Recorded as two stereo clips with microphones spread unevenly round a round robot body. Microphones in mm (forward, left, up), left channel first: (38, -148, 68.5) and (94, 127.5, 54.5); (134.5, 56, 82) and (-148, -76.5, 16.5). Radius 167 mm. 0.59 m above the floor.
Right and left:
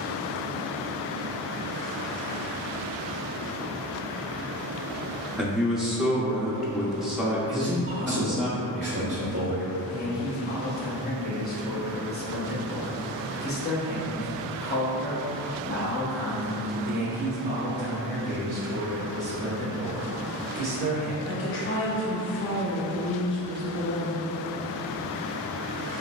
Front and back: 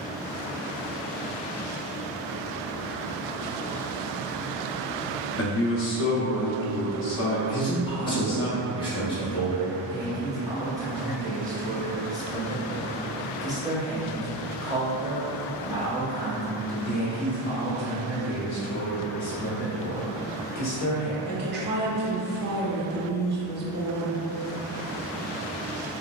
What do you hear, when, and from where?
5.4 s a man speaking: 5° right, 0.6 m
7.5 s a man speaking: 110° left, 1.2 m
9.9 s a man speaking: 115° right, 0.8 m
16.9 s a man speaking: 50° left, 1.1 m
21.2 s a woman speaking: 130° right, 0.8 m